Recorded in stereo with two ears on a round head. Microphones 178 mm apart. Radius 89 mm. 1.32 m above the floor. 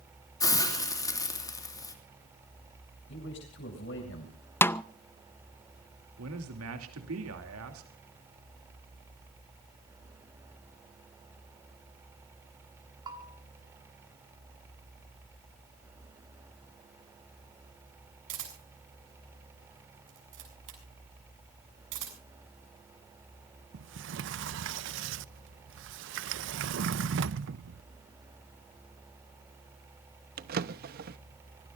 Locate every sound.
0.4 s a hiss: 20° left (ahead or behind), 2.5 m
3.1 s a man speaking: 65° left (ahead or behind), 8.5 m
4.6 s a snare drum: 10° left (ahead or behind), 0.5 m
6.2 s a man speaking: 85° right, 3 m
13.1 s a bell: 20° right (ahead or behind), 2.5 m
18.3 s a camera shutter: 65° right (ahead or behind), 7 m
23.7 s a sliding door: 65° right (ahead or behind), 0.7 m
30.4 s a drawer: 50° right (ahead or behind), 0.8 m